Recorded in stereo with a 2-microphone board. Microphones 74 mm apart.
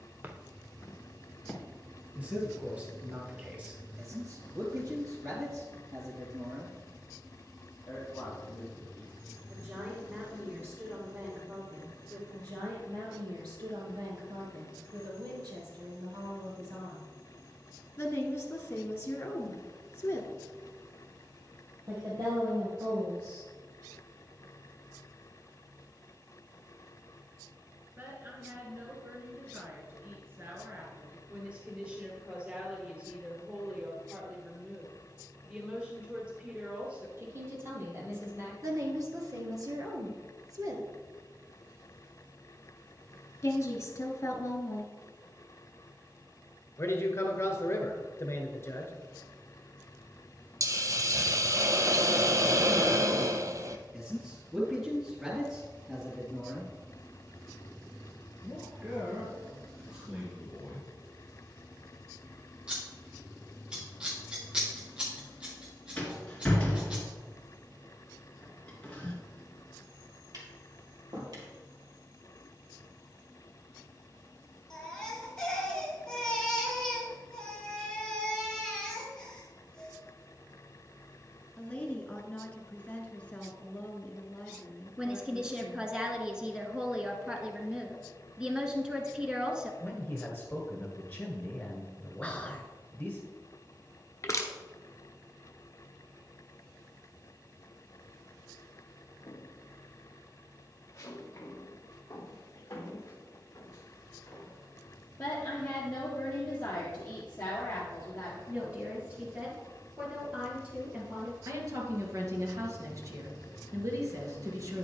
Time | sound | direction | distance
0.2 | footsteps | 25° right (ahead or behind) | 1.3 m
2.1 | a man speaking | 20° right (ahead or behind) | 2.5 m
4.0 | a man speaking | 50° right (ahead or behind) | 3 m
7.9 | a man speaking | 15° left (ahead or behind) | 3 m
9.5 | a woman speaking | 35° right (ahead or behind) | 3.5 m
12.3 | a woman speaking | 70° right (ahead or behind) | 3 m
18.0 | a woman speaking | 35° left (ahead or behind) | 1.4 m
21.9 | a woman speaking | 65° right (ahead or behind) | 2.5 m
28.0 | a woman speaking | 30° right (ahead or behind) | 1.5 m
31.3 | a woman speaking | 15° right (ahead or behind) | 2.0 m
37.2 | a woman speaking | 35° right (ahead or behind) | 3.5 m
38.6 | a woman speaking | 50° right (ahead or behind) | 1.7 m
43.4 | a woman speaking | 40° left (ahead or behind) | 1.5 m
46.8 | a man speaking | 40° left (ahead or behind) | 1.3 m
50.6 | a hiss | 45° right (ahead or behind) | 0.6 m
53.9 | a man speaking | 5° right (ahead or behind) | 2.5 m
58.4 | a man speaking | 15° right (ahead or behind) | 2 m
62.7 | scissors | 15° right (ahead or behind) | 3 m
66.0 | a rattle | 20° left (ahead or behind) | 1.8 m
70.3 | tapping | 60° right (ahead or behind) | 2.5 m
74.7 | a baby crying | 10° left (ahead or behind) | 2 m
81.6 | a woman speaking | 20° left (ahead or behind) | 1.1 m
85.0 | a woman speaking | 10° right (ahead or behind) | 1.2 m
89.8 | a man speaking | 20° left (ahead or behind) | 1.5 m
92.2 | whispering | 20° left (ahead or behind) | 1.2 m
94.2 | crushing | 45° left (ahead or behind) | 1.0 m
99.3 | footsteps | 55° left (ahead or behind) | 0.6 m
105.2 | a woman speaking | 25° left (ahead or behind) | 2.5 m
108.5 | a woman speaking | 20° right (ahead or behind) | 2.5 m
111.4 | a woman speaking | 45° right (ahead or behind) | 2 m